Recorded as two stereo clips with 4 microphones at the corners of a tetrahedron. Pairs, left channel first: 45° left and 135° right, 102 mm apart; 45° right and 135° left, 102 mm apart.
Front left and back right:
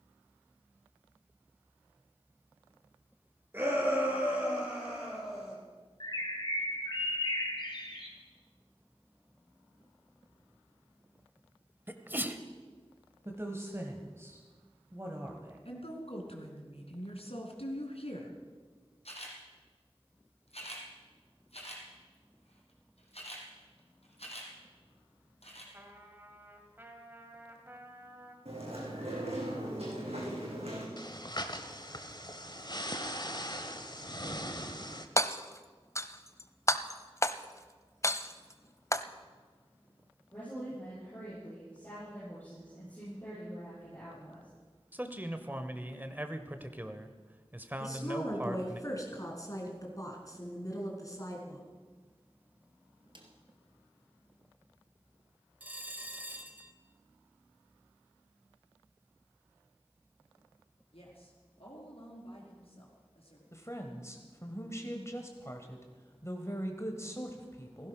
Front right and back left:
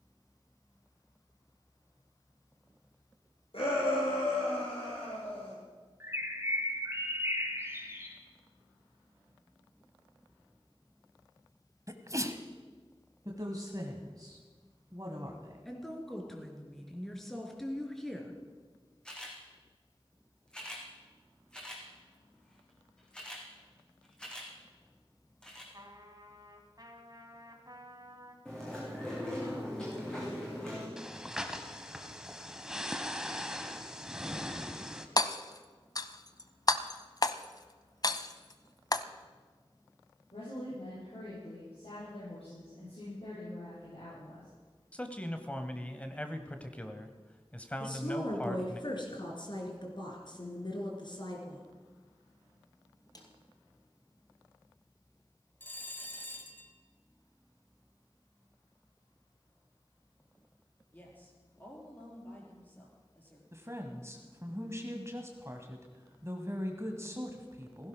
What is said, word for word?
But those things, what are they? And don't go to any meeting yourself, do you hear? Resolute men hurriedly saddled their horses, and soon thirty were after the outlaws. Such uniformity in every particular is found in no part. The smaller boy first caught sight of the box in the middle of the sidewalk. Yes, all alone by himself. The friends from whom she had just parted, though very good sort of people,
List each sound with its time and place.
3.5 s a shout: 65° right, 5.5 m; by 5.5 s 50° right, 7.5 m
6.0 s a bird: 75° left, 2.5 m
11.9 s a sneeze: 165° left, 1.2 m
13.2 s a woman speaking: 170° left, 1.4 m
15.7 s a woman speaking: 40° left, 3 m
19.1 s a camera shutter: 35° left, 3.5 m
25.7 s a trumpet: 165° left, 2.0 m
28.4 s chewing: 130° right, 6 m
31.0 s breathing: 55° left, 1.0 m
35.2 s hammering: 10° right, 0.7 m
40.3 s a woman speaking: 30° right, 8.5 m
44.9 s a man speaking: 95° right, 1.1 m
47.8 s a woman speaking: 10° right, 3.5 m
53.1 s a snare drum: 95° right, 2 m
55.6 s a bell: 80° right, 1.5 m
60.9 s a woman speaking: 25° left, 5 m
63.5 s a woman speaking: 90° left, 1.4 m